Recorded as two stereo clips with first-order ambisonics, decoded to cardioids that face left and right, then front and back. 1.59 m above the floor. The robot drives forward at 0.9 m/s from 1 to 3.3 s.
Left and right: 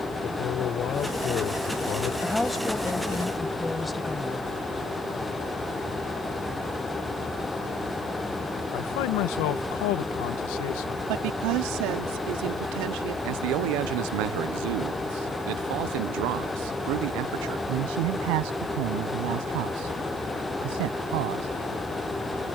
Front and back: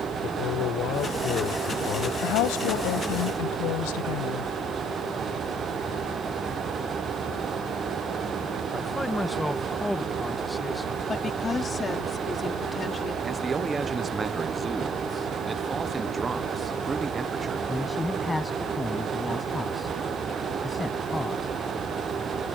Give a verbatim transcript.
The house will open and close the garden. I find myself called upon to say something. But because sense is in potentially... As the oleaginous matter exudes, it falls in drops through the aperture. When she had passed the corner of the last house, the scent paused.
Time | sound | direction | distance
0.2 | a man speaking | 40° left | ?
2.2 | a woman speaking | 10° left | ?
8.7 | a man speaking | 85° left | ?
11.1 | a woman speaking | 75° right | ?
13.2 | a man speaking | 105° right | ?
17.7 | a man speaking | 85° right | ?